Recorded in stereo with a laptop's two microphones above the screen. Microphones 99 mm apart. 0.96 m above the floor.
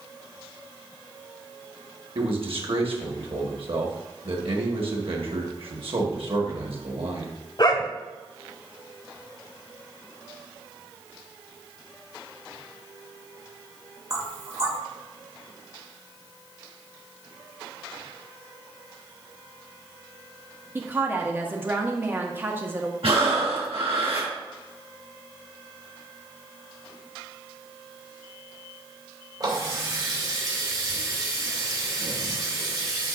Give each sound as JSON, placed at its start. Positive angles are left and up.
{"t": 2.1, "sound": "a man speaking", "side_deg": -70, "distance_m": 1.4}
{"t": 7.6, "sound": "a dog barking", "side_deg": 50, "distance_m": 1.0}
{"t": 14.1, "sound": "knocking", "side_deg": -35, "distance_m": 2.5}
{"t": 20.8, "sound": "a woman speaking", "side_deg": -20, "distance_m": 1.4}
{"t": 23.0, "sound": "breathing", "side_deg": -75, "distance_m": 2.0}
{"t": 29.4, "sound": "a running tap", "side_deg": -45, "distance_m": 2.5}